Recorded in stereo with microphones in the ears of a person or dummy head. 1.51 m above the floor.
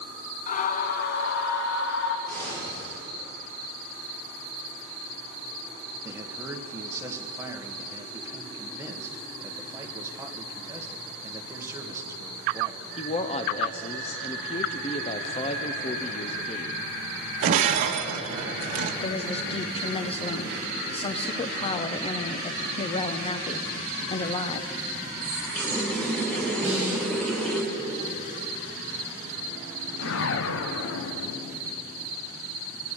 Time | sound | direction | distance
0.5 | a scream | 45° left (ahead or behind) | 1.2 m
2.3 | an explosion | 10° left (ahead or behind) | 5 m
6.0 | a man speaking | 20° right (ahead or behind) | 1.4 m
13.0 | a woman speaking | 35° left (ahead or behind) | 0.8 m
17.4 | breaking glass | 45° right (ahead or behind) | 1.1 m
19.0 | a woman speaking | 35° left (ahead or behind) | 0.6 m
25.2 | a running tap | 5° left (ahead or behind) | 3.5 m
26.6 | a snare drum | 15° right (ahead or behind) | 7.5 m
30.0 | a whoosh | 75° left (ahead or behind) | 0.8 m